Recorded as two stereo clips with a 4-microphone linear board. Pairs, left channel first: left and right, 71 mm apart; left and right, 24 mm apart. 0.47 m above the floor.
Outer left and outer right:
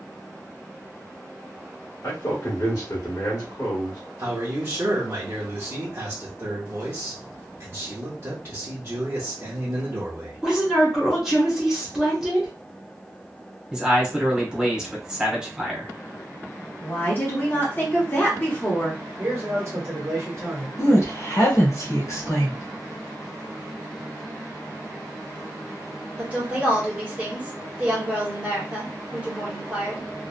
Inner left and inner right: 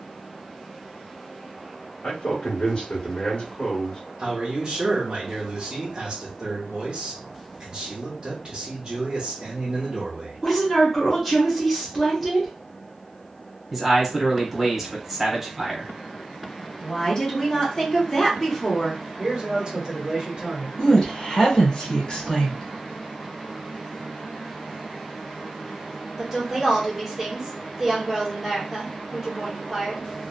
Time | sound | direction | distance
2.0 | a man speaking | 45° left (ahead or behind) | 1.1 m
4.2 | a man speaking | 35° right (ahead or behind) | 0.9 m
10.4 | a woman speaking | 5° right (ahead or behind) | 1.0 m
13.7 | a man speaking | 10° right (ahead or behind) | 1.0 m
16.8 | a woman speaking | 30° left (ahead or behind) | 0.8 m
19.2 | a man speaking | 40° right (ahead or behind) | 1.5 m
20.8 | a woman speaking | 45° left (ahead or behind) | 1.4 m
26.2 | a woman speaking | 20° right (ahead or behind) | 1.1 m